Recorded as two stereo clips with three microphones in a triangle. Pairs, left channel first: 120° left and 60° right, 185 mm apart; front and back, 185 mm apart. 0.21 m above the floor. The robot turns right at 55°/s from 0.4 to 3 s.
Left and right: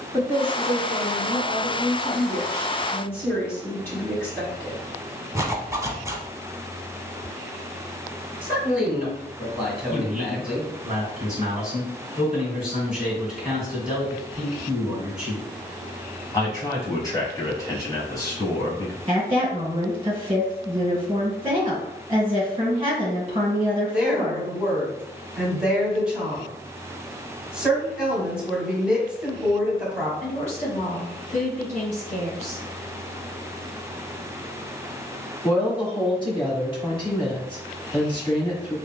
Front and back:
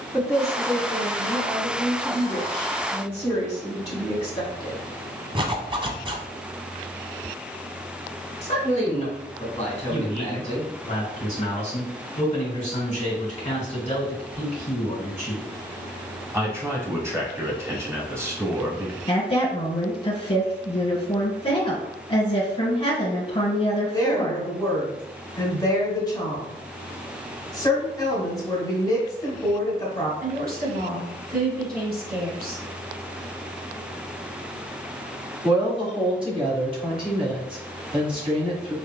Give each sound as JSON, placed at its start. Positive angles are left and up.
{"t": 0.1, "sound": "a woman speaking", "azimuth_deg": -90, "distance_m": 1.7}
{"t": 5.3, "sound": "a zipper", "azimuth_deg": -125, "distance_m": 0.6}
{"t": 8.4, "sound": "a man speaking", "azimuth_deg": 20, "distance_m": 1.7}
{"t": 9.9, "sound": "a man speaking", "azimuth_deg": 25, "distance_m": 2.0}
{"t": 16.3, "sound": "a man speaking", "azimuth_deg": 135, "distance_m": 1.2}
{"t": 19.1, "sound": "a woman speaking", "azimuth_deg": -30, "distance_m": 1.4}
{"t": 23.9, "sound": "a woman speaking", "azimuth_deg": 15, "distance_m": 1.4}
{"t": 30.2, "sound": "a woman speaking", "azimuth_deg": 160, "distance_m": 2.0}
{"t": 35.4, "sound": "a woman speaking", "azimuth_deg": 155, "distance_m": 1.5}